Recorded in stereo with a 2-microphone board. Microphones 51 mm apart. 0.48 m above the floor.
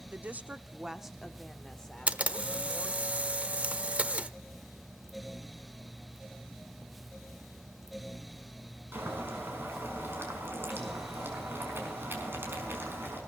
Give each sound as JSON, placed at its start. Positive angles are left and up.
{"t": 0.1, "sound": "a woman speaking", "side_deg": -35, "distance_m": 0.9}
{"t": 2.1, "sound": "a camera shutter", "side_deg": -25, "distance_m": 0.7}
{"t": 8.9, "sound": "boiling", "side_deg": -45, "distance_m": 5.0}